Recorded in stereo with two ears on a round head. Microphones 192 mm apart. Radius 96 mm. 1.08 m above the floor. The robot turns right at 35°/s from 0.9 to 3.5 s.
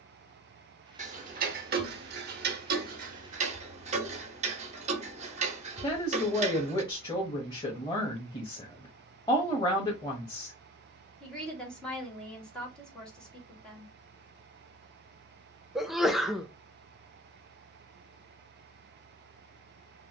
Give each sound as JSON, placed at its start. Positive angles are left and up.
{"t": 1.0, "sound": "ticking", "side_deg": -35, "distance_m": 0.9}
{"t": 5.8, "sound": "a woman speaking", "side_deg": 20, "distance_m": 1.2}
{"t": 11.2, "sound": "a woman speaking", "side_deg": 5, "distance_m": 2.0}
{"t": 15.8, "sound": "a sneeze", "side_deg": 0, "distance_m": 0.6}